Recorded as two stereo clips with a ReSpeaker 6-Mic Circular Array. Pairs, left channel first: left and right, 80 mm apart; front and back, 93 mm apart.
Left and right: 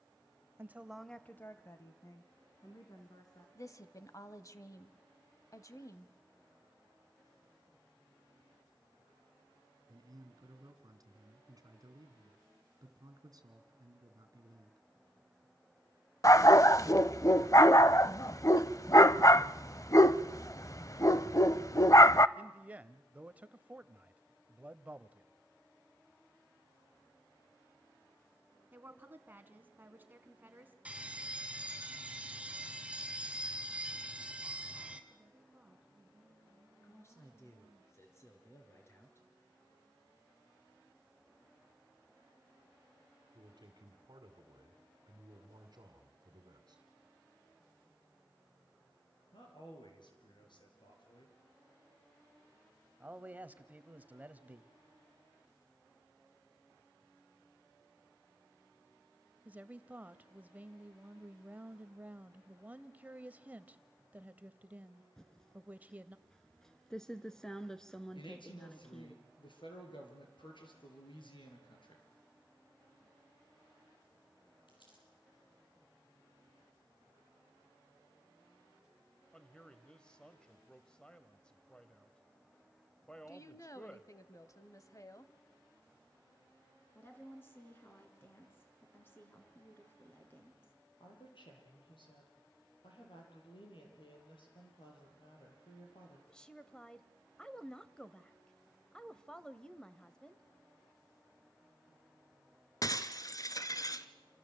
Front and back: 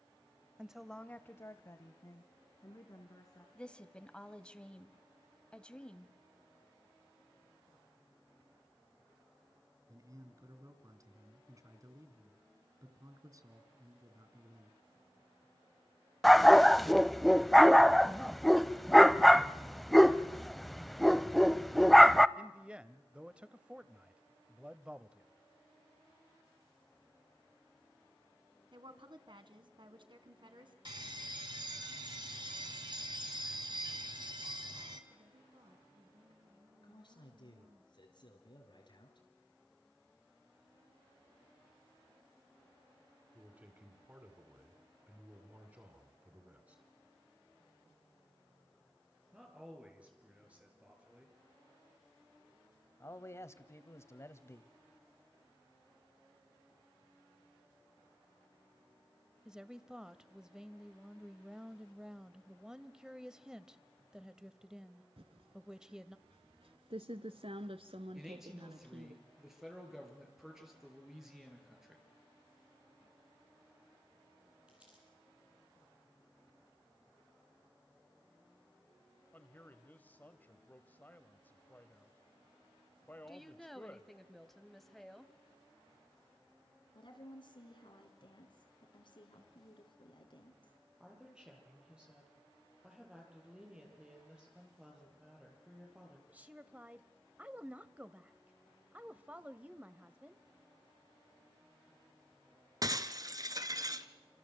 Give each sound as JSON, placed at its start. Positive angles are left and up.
{"t": 0.6, "sound": "a woman speaking", "azimuth_deg": -110, "distance_m": 0.9}
{"t": 3.5, "sound": "a woman speaking", "azimuth_deg": 75, "distance_m": 1.3}
{"t": 9.9, "sound": "a man speaking", "azimuth_deg": -130, "distance_m": 3.5}
{"t": 16.2, "sound": "a dog barking", "azimuth_deg": 90, "distance_m": 0.6}
{"t": 22.4, "sound": "a man speaking", "azimuth_deg": -120, "distance_m": 0.9}
{"t": 28.7, "sound": "a woman speaking", "azimuth_deg": -155, "distance_m": 2.5}
{"t": 30.9, "sound": "a bell", "azimuth_deg": -160, "distance_m": 1.9}
{"t": 35.1, "sound": "a woman speaking", "azimuth_deg": -165, "distance_m": 3.0}
{"t": 36.8, "sound": "a man speaking", "azimuth_deg": 35, "distance_m": 4.5}
{"t": 43.3, "sound": "a man speaking", "azimuth_deg": -115, "distance_m": 2.5}
{"t": 49.3, "sound": "a man speaking", "azimuth_deg": 105, "distance_m": 5.5}
{"t": 53.0, "sound": "a man speaking", "azimuth_deg": -35, "distance_m": 1.2}
{"t": 59.5, "sound": "a woman speaking", "azimuth_deg": -110, "distance_m": 0.9}
{"t": 65.2, "sound": "typing on a keyboard", "azimuth_deg": 170, "distance_m": 1.0}
{"t": 68.1, "sound": "a man speaking", "azimuth_deg": 95, "distance_m": 5.5}
{"t": 74.7, "sound": "crumpling", "azimuth_deg": 100, "distance_m": 7.5}
{"t": 79.3, "sound": "a man speaking", "azimuth_deg": 30, "distance_m": 1.2}
{"t": 83.3, "sound": "a woman speaking", "azimuth_deg": 90, "distance_m": 1.4}
{"t": 87.0, "sound": "a woman speaking", "azimuth_deg": 25, "distance_m": 4.0}
{"t": 91.0, "sound": "a woman speaking", "azimuth_deg": 100, "distance_m": 7.0}
{"t": 96.3, "sound": "a woman speaking", "azimuth_deg": 145, "distance_m": 0.9}
{"t": 102.8, "sound": "breaking glass", "azimuth_deg": 130, "distance_m": 1.2}